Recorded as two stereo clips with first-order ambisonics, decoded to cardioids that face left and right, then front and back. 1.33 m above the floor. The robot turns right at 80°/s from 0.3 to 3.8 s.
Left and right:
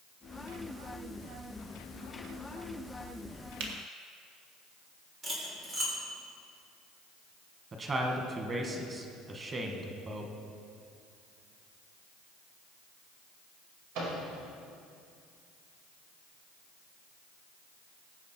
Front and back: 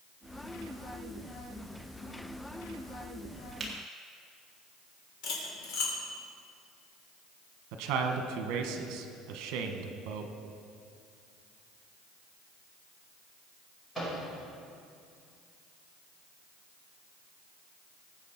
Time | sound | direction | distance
3.6 | a finger snap | 110° right | 2.0 m
5.2 | cutlery clinking | 25° right | 3 m
7.7 | a man speaking | 160° right | 1.5 m
13.9 | a microwave | 85° right | 4.5 m